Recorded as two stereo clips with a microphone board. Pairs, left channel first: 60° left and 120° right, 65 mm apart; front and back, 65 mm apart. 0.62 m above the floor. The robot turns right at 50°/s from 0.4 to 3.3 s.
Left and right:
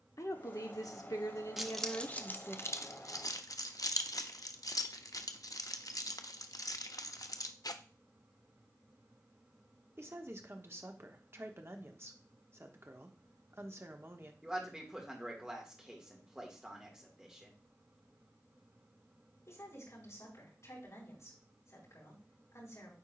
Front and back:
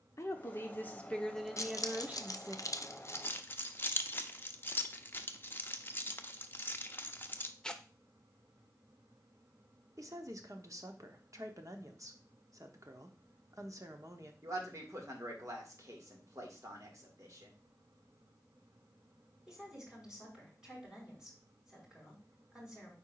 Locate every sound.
0.2 s a woman speaking: 35° left, 1.0 m; by 2.6 s 140° left, 1.0 m
1.6 s keys jangling: 35° right, 0.5 m; by 7.5 s 50° left, 0.5 m
7.6 s tearing paper: 75° left, 0.5 m
10.0 s a woman speaking: 165° right, 1.0 m
14.4 s a man speaking: 160° left, 1.9 m
19.5 s a woman speaking: 100° left, 5 m